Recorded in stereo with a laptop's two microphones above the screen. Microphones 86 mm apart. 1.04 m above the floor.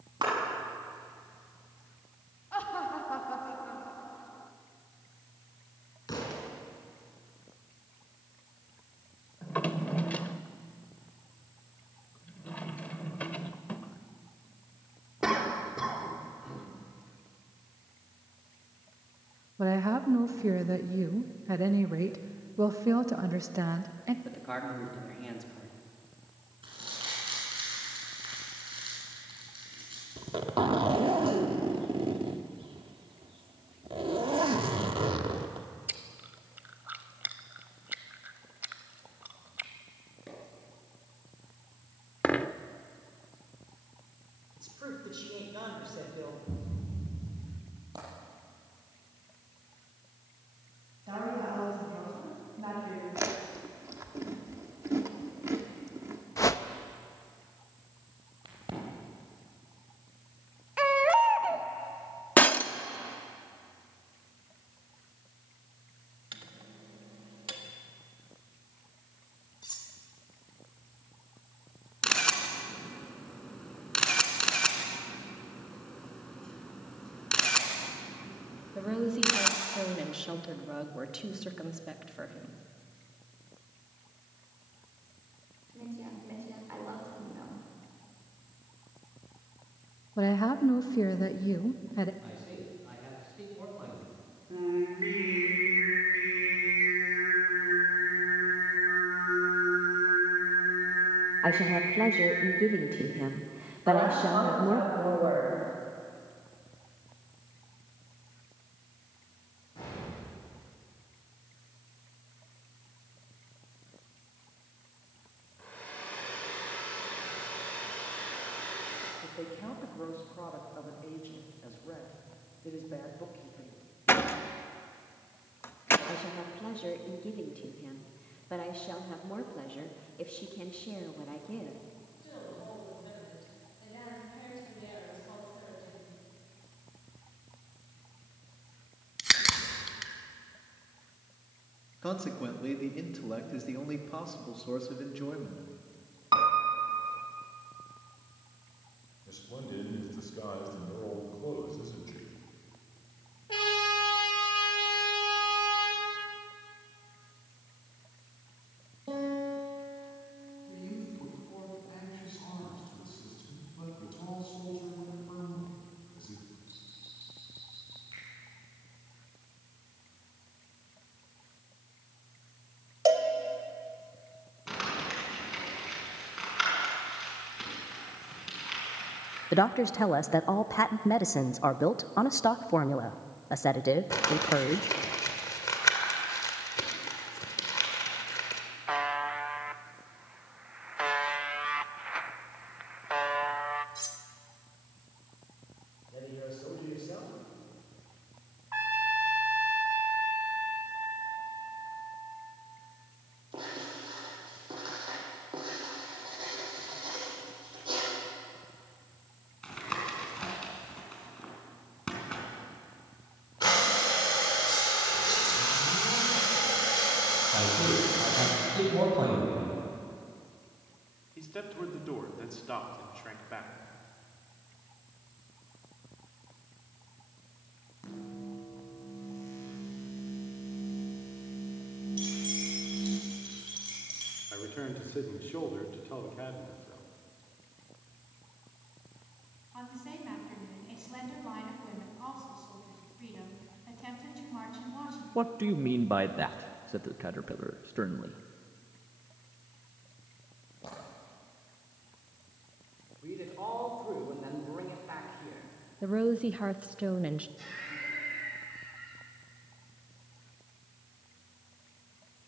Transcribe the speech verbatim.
But I have no fear that you, at any rate, will fail to understand and... But the card moved in your hands part. It's proof that she ain't yonder, said Bill. Daria Alexandrovna? Not here. The rosy hearthstone and sheltered rug were too circumspect for him. Mitya, Mitya, I love him, you know. But I have no fear that you had... I see. I have to speak more plainly. I shall have pleasure in giving to him, but I shall have more... more words. If they count the gross product of an agent as rent, it is bad bookkeeping. I shall have pleasure in giving to him, but I shall have more pleasure if she can share what I give. Still, the whole was evident. The man's particulier sincerity. Consequently, the intellect is the only possible source of enjoyment. Splendid is disguised in her old clothes, isn't she? The youth put forth anxious arms to assist him, but the tall soldier went firmly, as if... The doctors tell us that all patent medicines are built on a stock formula, a sedative, a purge. Maybe you're a soldier yourself? I see. I have to speak more plainly. He stepped toward the door, then stopped and shrank back. I returned to Sidney's shoulder to tell the cabinet girl. On the same afternoon, a slender line of women, also soldiers of freedom, attempted to march in Washington. What do you mean by that? Said the caterpillar sternly. Read it all through and then bring it back here. The rosy hearthstone and...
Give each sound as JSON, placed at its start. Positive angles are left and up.
{"t": 0.2, "sound": "a clap", "side_deg": -65, "distance_m": 8.5}
{"t": 2.5, "sound": "laughter", "side_deg": 20, "distance_m": 1.4}
{"t": 6.1, "sound": "a thud", "side_deg": 50, "distance_m": 5.5}
{"t": 9.4, "sound": "a drawer", "side_deg": 20, "distance_m": 1.0}
{"t": 15.2, "sound": "a cough", "side_deg": -10, "distance_m": 3.0}
{"t": 19.6, "sound": "a woman speaking", "side_deg": -40, "distance_m": 0.9}
{"t": 24.2, "sound": "a man speaking", "side_deg": 5, "distance_m": 2.0}
{"t": 26.6, "sound": "crumpling", "side_deg": -80, "distance_m": 6.0}
{"t": 30.2, "sound": "a zipper", "side_deg": -80, "distance_m": 1.3}
{"t": 35.9, "sound": "chewing", "side_deg": -20, "distance_m": 0.9}
{"t": 40.3, "sound": "a pop", "side_deg": 5, "distance_m": 6.5}
{"t": 42.2, "sound": "a dropped coin", "side_deg": 15, "distance_m": 0.7}
{"t": 44.6, "sound": "a man speaking", "side_deg": -60, "distance_m": 4.5}
{"t": 46.5, "sound": "a thud", "side_deg": 5, "distance_m": 8.5}
{"t": 48.0, "sound": "a dropped coin", "side_deg": -50, "distance_m": 8.0}
{"t": 51.1, "sound": "a woman speaking", "side_deg": -65, "distance_m": 8.0}
{"t": 53.1, "sound": "chewing", "side_deg": -35, "distance_m": 1.2}
{"t": 56.4, "sound": "a whoosh", "side_deg": 40, "distance_m": 0.5}
{"t": 58.5, "sound": "a crack", "side_deg": -85, "distance_m": 4.0}
{"t": 60.8, "sound": "a baby crying", "side_deg": -15, "distance_m": 0.7}
{"t": 62.4, "sound": "breaking glass", "side_deg": 20, "distance_m": 0.9}
{"t": 66.3, "sound": "a microwave", "side_deg": -80, "distance_m": 1.6}
{"t": 69.6, "sound": "cutlery clinking", "side_deg": 60, "distance_m": 2.5}
{"t": 72.0, "sound": "a camera shutter", "side_deg": 10, "distance_m": 2.5}
{"t": 78.8, "sound": "a woman speaking", "side_deg": -10, "distance_m": 1.4}
{"t": 85.7, "sound": "a woman speaking", "side_deg": -30, "distance_m": 4.0}
{"t": 90.2, "sound": "a woman speaking", "side_deg": 45, "distance_m": 1.1}
{"t": 92.2, "sound": "a man speaking", "side_deg": -10, "distance_m": 10.0}
{"t": 94.5, "sound": "singing", "side_deg": -70, "distance_m": 3.0}
{"t": 101.4, "sound": "a woman speaking", "side_deg": -25, "distance_m": 1.0}
{"t": 103.9, "sound": "a woman speaking", "side_deg": -65, "distance_m": 5.0}
{"t": 109.8, "sound": "an explosion", "side_deg": 60, "distance_m": 9.0}
{"t": 115.6, "sound": "a hair dryer", "side_deg": 20, "distance_m": 5.0}
{"t": 119.2, "sound": "a woman speaking", "side_deg": 25, "distance_m": 2.0}
{"t": 124.1, "sound": "a door slam", "side_deg": 25, "distance_m": 1.0}
{"t": 126.1, "sound": "a woman speaking", "side_deg": 15, "distance_m": 1.2}
{"t": 132.2, "sound": "a woman speaking", "side_deg": 70, "distance_m": 7.5}
{"t": 139.2, "sound": "a crack", "side_deg": 0, "distance_m": 1.3}
{"t": 142.0, "sound": "a man speaking", "side_deg": 5, "distance_m": 2.5}
{"t": 146.3, "sound": "a piano", "side_deg": -60, "distance_m": 3.5}
{"t": 149.2, "sound": "a man speaking", "side_deg": 45, "distance_m": 4.5}
{"t": 153.5, "sound": "a trumpet", "side_deg": 75, "distance_m": 4.0}
{"t": 159.1, "sound": "a guitar", "side_deg": -85, "distance_m": 7.0}
{"t": 160.7, "sound": "a man speaking", "side_deg": 80, "distance_m": 8.0}
{"t": 166.7, "sound": "a bell", "side_deg": -25, "distance_m": 6.0}
{"t": 168.1, "sound": "a finger snap", "side_deg": -85, "distance_m": 9.5}
{"t": 173.1, "sound": "a cowbell", "side_deg": -45, "distance_m": 2.0}
{"t": 174.7, "sound": "crumpling", "side_deg": 0, "distance_m": 6.5}
{"t": 179.5, "sound": "a woman speaking", "side_deg": 35, "distance_m": 0.6}
{"t": 184.1, "sound": "crumpling", "side_deg": 40, "distance_m": 1.9}
{"t": 188.9, "sound": "a buzzer", "side_deg": -15, "distance_m": 0.7}
{"t": 193.9, "sound": "cutlery clinking", "side_deg": 50, "distance_m": 1.4}
{"t": 196.1, "sound": "a man speaking", "side_deg": 75, "distance_m": 5.5}
{"t": 198.7, "sound": "a trumpet", "side_deg": -30, "distance_m": 1.3}
{"t": 203.5, "sound": "writing", "side_deg": -75, "distance_m": 7.0}
{"t": 209.6, "sound": "tapping", "side_deg": 10, "distance_m": 3.5}
{"t": 213.6, "sound": "breathing", "side_deg": 55, "distance_m": 4.5}
{"t": 217.5, "sound": "a man speaking", "side_deg": -55, "distance_m": 6.5}
{"t": 221.4, "sound": "a man speaking", "side_deg": 10, "distance_m": 2.0}
{"t": 228.0, "sound": "a microwave", "side_deg": 40, "distance_m": 7.0}
{"t": 232.2, "sound": "keys jangling", "side_deg": -70, "distance_m": 6.0}
{"t": 234.5, "sound": "a man speaking", "side_deg": 25, "distance_m": 3.0}
{"t": 239.7, "sound": "a woman speaking", "side_deg": -5, "distance_m": 7.0}
{"t": 245.3, "sound": "a man speaking", "side_deg": -30, "distance_m": 0.5}
{"t": 250.8, "sound": "a dropped coin", "side_deg": 85, "distance_m": 9.5}
{"t": 253.2, "sound": "a man speaking", "side_deg": -35, "distance_m": 4.5}
{"t": 256.0, "sound": "a woman speaking", "side_deg": -15, "distance_m": 0.5}
{"t": 257.6, "sound": "laughter", "side_deg": 0, "distance_m": 5.5}